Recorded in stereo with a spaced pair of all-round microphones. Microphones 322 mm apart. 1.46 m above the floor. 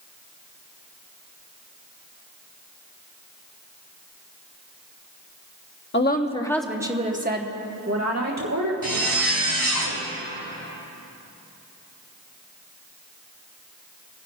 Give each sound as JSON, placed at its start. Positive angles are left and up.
{"t": 5.9, "sound": "a woman speaking", "side_deg": 35, "distance_m": 0.9}
{"t": 8.8, "sound": "a zipper", "side_deg": -75, "distance_m": 3.5}